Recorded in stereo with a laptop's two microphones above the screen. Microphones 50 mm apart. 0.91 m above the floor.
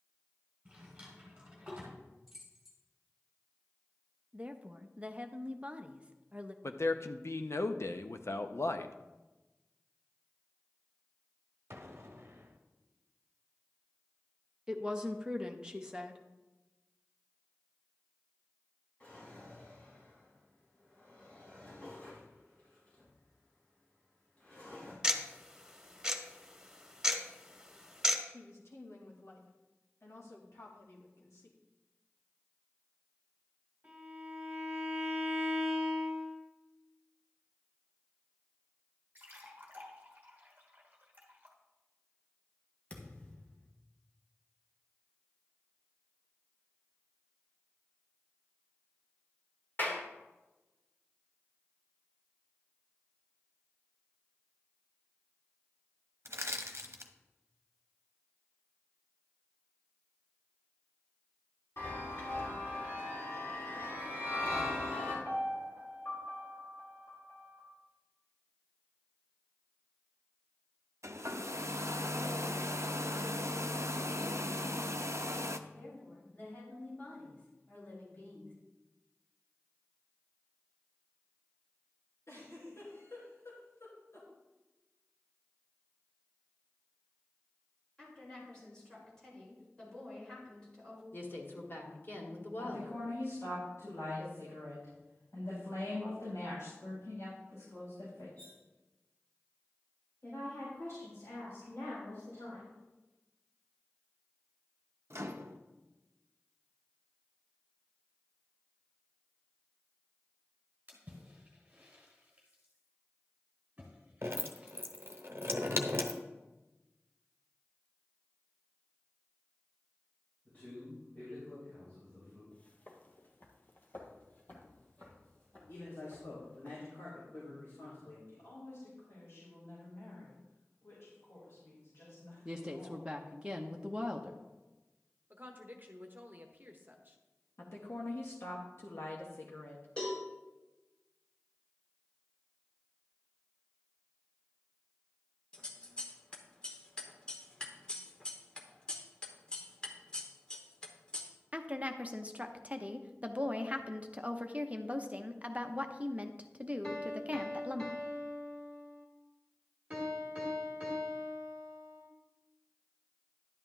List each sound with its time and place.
0.7 s a drawer: 20° right (ahead or behind), 3 m
2.3 s keys jangling: 5° right (ahead or behind), 1.6 m
4.3 s a woman speaking: 25° right (ahead or behind), 0.5 m
6.6 s a man speaking: 65° left (ahead or behind), 0.6 m
11.7 s an explosion: 60° right (ahead or behind), 1.0 m
14.7 s a woman speaking: 15° right (ahead or behind), 0.6 m
19.0 s a drawer: 30° left (ahead or behind), 4.5 m
25.0 s ticking: 15° right (ahead or behind), 1.2 m
28.3 s a woman speaking: 75° left (ahead or behind), 1.2 m
33.8 s a violin: 25° right (ahead or behind), 2.5 m
39.1 s a splash: 35° right (ahead or behind), 1.3 m
42.9 s a thud: 30° left (ahead or behind), 1.3 m
49.8 s a clap: 40° left (ahead or behind), 1.8 m
56.2 s crushing: 60° right (ahead or behind), 0.9 m
61.8 s a chime: 60° left (ahead or behind), 2.5 m
65.2 s a piano: 55° left (ahead or behind), 3 m
71.0 s a hair dryer: 75° right (ahead or behind), 0.5 m
75.7 s a woman speaking: 35° left (ahead or behind), 5 m
82.3 s a giggle: 80° left, 4 m
88.0 s a woman speaking: 15° left (ahead or behind), 4.5 m
91.1 s a woman speaking: 50° left (ahead or behind), 2 m
92.6 s a woman speaking: 85° left, 5.5 m
98.4 s cutlery clinking: 30° left (ahead or behind), 3.5 m
100.2 s a woman speaking: 70° left (ahead or behind), 3.5 m
105.1 s a microwave: 60° right (ahead or behind), 0.7 m
110.9 s a splash: 30° right (ahead or behind), 2.5 m
114.2 s dripping: 60° right (ahead or behind), 0.9 m
120.5 s a man speaking: 35° left (ahead or behind), 4 m
122.5 s footsteps: 30° left (ahead or behind), 1.2 m; by 126.7 s 25° left (ahead or behind), 2.5 m
125.7 s a man speaking: 70° left (ahead or behind), 2.5 m
128.3 s a woman speaking: 85° left, 3.5 m
132.4 s a woman speaking: 15° right (ahead or behind), 0.7 m
135.3 s a woman speaking: 40° right (ahead or behind), 1.0 m
137.6 s a woman speaking: 60° left (ahead or behind), 1.1 m
140.0 s a cowbell: 25° left (ahead or behind), 4.5 m
145.5 s scissors: 20° left (ahead or behind), 1.0 m
151.5 s a woman speaking: 30° right (ahead or behind), 0.7 m
156.8 s a piano: 15° left (ahead or behind), 1.4 m
159.9 s a piano: 20° right (ahead or behind), 2.5 m